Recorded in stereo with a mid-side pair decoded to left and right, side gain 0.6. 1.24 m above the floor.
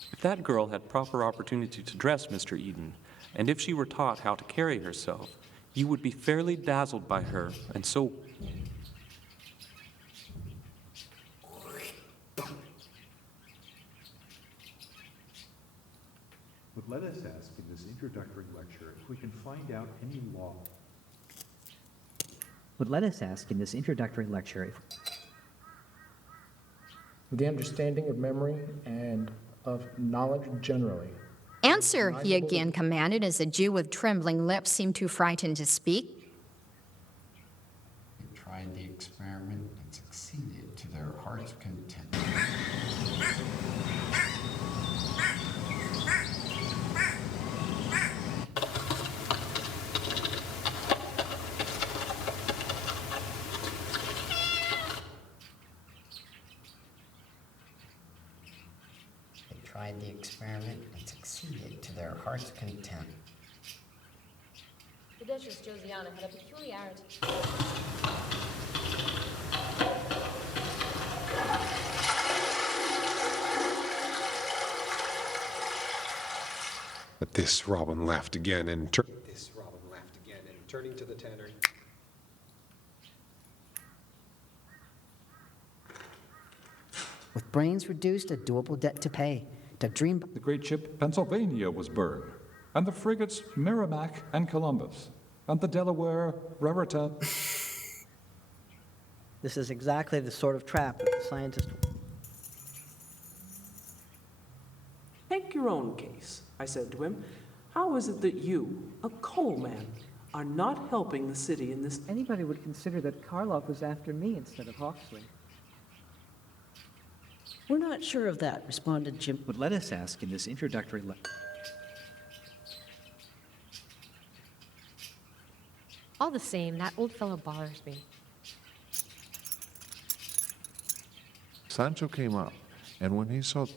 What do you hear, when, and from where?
0.1 s a man speaking: 40° right, 1.0 m
7.1 s breathing: 50° left, 8 m
11.4 s throat clearing: 45° left, 4.5 m
16.8 s a man speaking: 70° left, 2.5 m
20.6 s scissors: 55° left, 3 m
22.8 s a man speaking: 25° right, 0.9 m
24.9 s a bell: straight ahead, 2.5 m
27.3 s a man speaking: 10° right, 2.0 m
31.6 s a woman speaking: straight ahead, 0.7 m
38.2 s a man speaking: 20° left, 8 m
42.1 s a bird: 65° left, 1.1 m
48.6 s a bird: 65° left, 3 m
54.3 s a cat meowing: 70° left, 1.3 m
59.5 s a man speaking: 15° left, 5.5 m
65.2 s a woman speaking: 35° left, 5 m
67.2 s a bird: 65° left, 9.5 m
71.3 s a toilet flushing: 25° left, 6 m
77.2 s a man speaking: 5° left, 0.7 m
79.1 s a man speaking: 45° left, 5 m
81.6 s a finger snap: 40° left, 0.5 m
85.8 s tearing paper: 55° left, 9.5 m
87.3 s a man speaking: 40° left, 1.0 m
90.3 s a man speaking: straight ahead, 1.5 m
97.2 s breathing: 5° left, 1.1 m
99.4 s a man speaking: 10° right, 0.8 m
100.8 s dishes clattering: 10° left, 3.5 m
102.2 s keys jangling: 65° left, 9 m
105.3 s a woman speaking: 5° left, 2.5 m
112.1 s a man speaking: 25° right, 1.1 m
117.7 s a woman speaking: 50° left, 1.3 m
119.5 s a man speaking: 15° right, 1.1 m
121.2 s a chime: straight ahead, 2.0 m
126.2 s a woman speaking: 40° right, 0.8 m
128.9 s keys jangling: 50° right, 1.0 m
131.7 s a man speaking: 45° right, 0.7 m